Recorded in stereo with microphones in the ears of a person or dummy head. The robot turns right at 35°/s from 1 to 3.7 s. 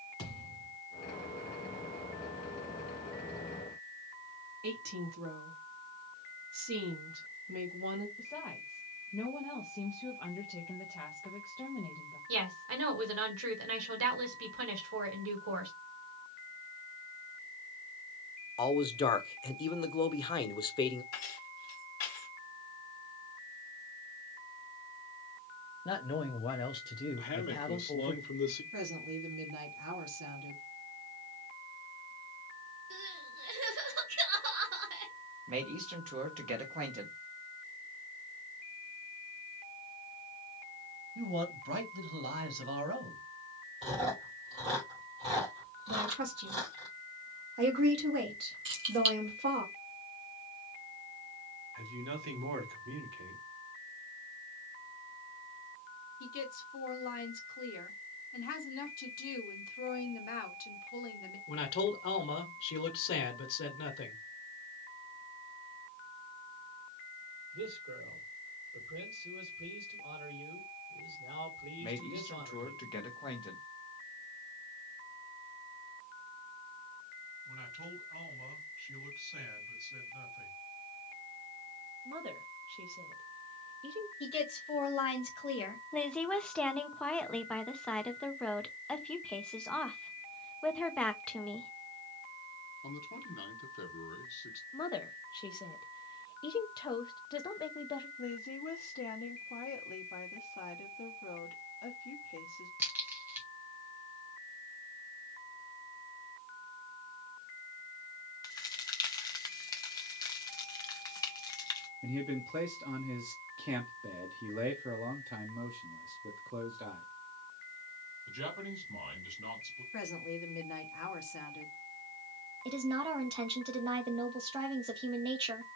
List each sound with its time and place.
0.2 s a thud: 20° left (ahead or behind), 2.0 m
4.6 s a woman speaking: 45° right (ahead or behind), 1.9 m
8.2 s a woman speaking: 20° left (ahead or behind), 1.0 m
12.3 s a woman speaking: 80° right, 1.6 m
18.6 s a man speaking: 20° left (ahead or behind), 0.7 m
21.1 s keys jangling: 45° left (ahead or behind), 1.2 m
25.9 s a man speaking: 20° left (ahead or behind), 0.5 m
27.2 s a man speaking: 65° left (ahead or behind), 1.1 m
28.7 s a woman speaking: 80° right, 2.5 m
32.9 s crying: 75° right (ahead or behind), 2.0 m
35.5 s a man speaking: 35° right (ahead or behind), 1.4 m
41.1 s a man speaking: 75° right (ahead or behind), 1.4 m
43.8 s chewing: 25° right (ahead or behind), 2.5 m
45.9 s a woman speaking: 50° right (ahead or behind), 1.7 m
48.6 s keys jangling: 30° right (ahead or behind), 0.8 m
51.8 s a man speaking: 55° right (ahead or behind), 1.3 m
56.2 s a woman speaking: 45° left (ahead or behind), 1.0 m
61.5 s a man speaking: 55° left (ahead or behind), 1.1 m
67.5 s a man speaking: 75° right (ahead or behind), 2.5 m
71.8 s a man speaking: 30° left (ahead or behind), 1.3 m
77.5 s a man speaking: 50° right (ahead or behind), 3 m
82.0 s a woman speaking: 30° right (ahead or behind), 0.7 m
84.2 s a woman speaking: 30° left (ahead or behind), 1.3 m
85.9 s a woman speaking: 5° left (ahead or behind), 0.6 m
92.8 s a man speaking: 40° left (ahead or behind), 1.2 m
94.7 s a woman speaking: 25° left (ahead or behind), 0.5 m
98.2 s a woman speaking: 50° left (ahead or behind), 1.0 m
102.8 s a crack: 5° right (ahead or behind), 1.0 m
108.4 s a crack: 20° left (ahead or behind), 0.7 m
112.0 s a man speaking: 15° right (ahead or behind), 0.6 m
118.3 s a man speaking: 50° right (ahead or behind), 3 m
119.9 s a woman speaking: 50° left (ahead or behind), 1.0 m
122.7 s a woman speaking: 25° right (ahead or behind), 0.9 m